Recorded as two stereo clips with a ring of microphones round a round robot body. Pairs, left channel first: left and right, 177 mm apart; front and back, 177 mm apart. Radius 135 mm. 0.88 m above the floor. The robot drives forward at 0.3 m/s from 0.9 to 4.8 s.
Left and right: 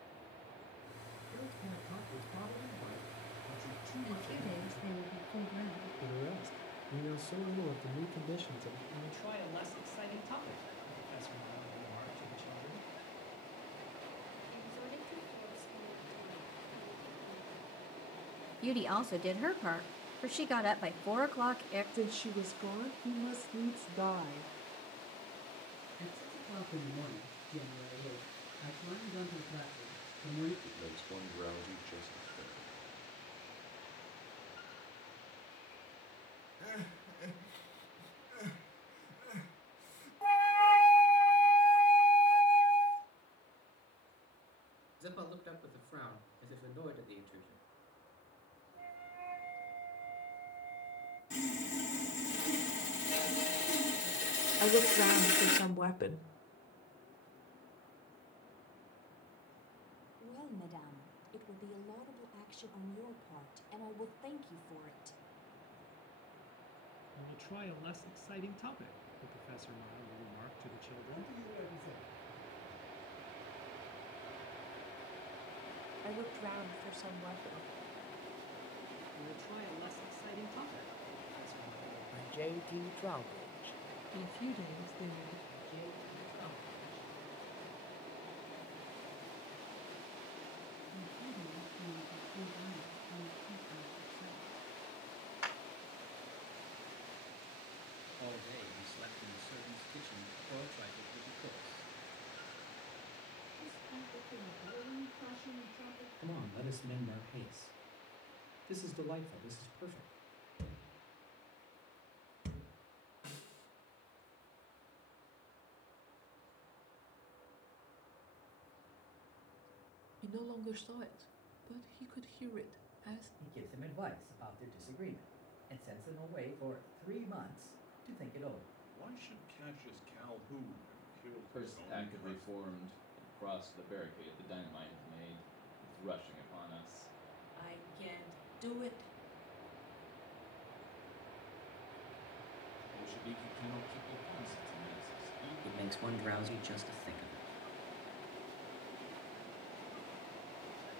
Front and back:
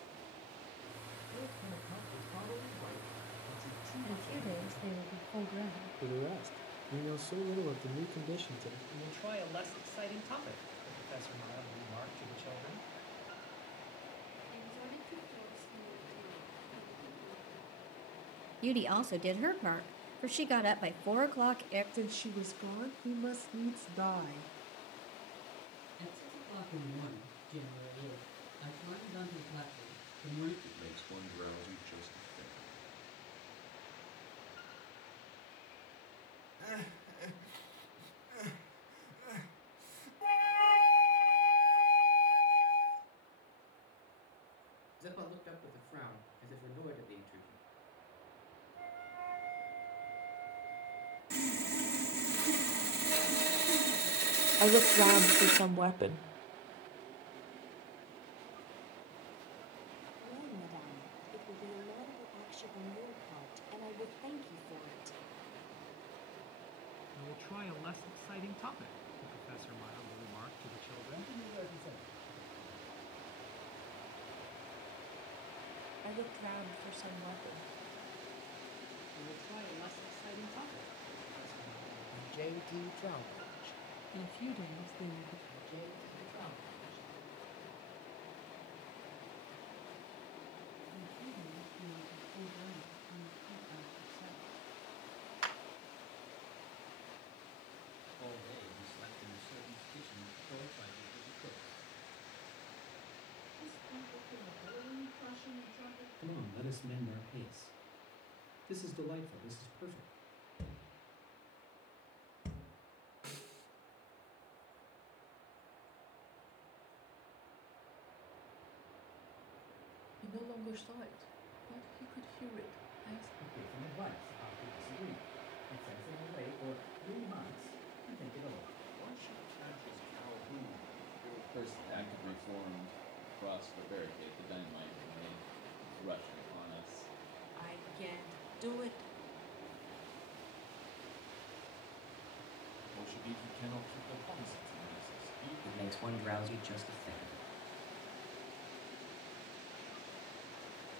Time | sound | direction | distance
1.3 | a man speaking | 160° left | 5.5 m
4.0 | a woman speaking | 105° left | 1.3 m
6.0 | a man speaking | 135° left | 0.9 m
8.9 | a man speaking | 145° left | 2.5 m
14.5 | a woman speaking | 130° right | 2 m
18.6 | a woman speaking | 175° right | 0.5 m
21.9 | a woman speaking | 150° right | 0.8 m
26.0 | a man speaking | 140° left | 6 m
30.6 | a man speaking | 150° right | 1.7 m
36.6 | crying | 150° left | 1.0 m
40.2 | a flute | 15° left | 0.9 m
45.0 | a man speaking | 120° right | 3 m
48.7 | a flute | 160° right | 0.7 m
51.3 | sawing | 150° left | 1.1 m
54.6 | a woman speaking | 125° left | 0.6 m
60.2 | a woman speaking | 145° left | 1.1 m
67.2 | a man speaking | 100° left | 1.2 m
71.1 | a man speaking | 130° left | 4.5 m
76.0 | a woman speaking | 155° right | 0.9 m
79.2 | a man speaking | 110° right | 2 m
82.1 | a man speaking | 10° left | 0.6 m
84.1 | a woman speaking | 45° left | 0.8 m
85.5 | a man speaking | 165° right | 4.5 m
90.9 | a woman speaking | 145° left | 6 m
95.4 | a clap | 170° right | 1.2 m
98.2 | a man speaking | 65° right | 1.1 m
103.6 | a woman speaking | 135° left | 6 m
106.2 | a man speaking | 140° right | 2.5 m
110.6 | a thud | 105° right | 0.7 m
113.2 | a snare drum | 145° left | 1.9 m
120.2 | a woman speaking | 95° right | 1.3 m
123.4 | a man speaking | 110° right | 1.5 m
129.0 | a man speaking | 170° right | 2 m
131.5 | a man speaking | straight behind | 1.2 m
137.6 | a woman speaking | 150° left | 2.5 m
142.8 | a man speaking | 140° left | 3 m
145.6 | a man speaking | 90° right | 1.6 m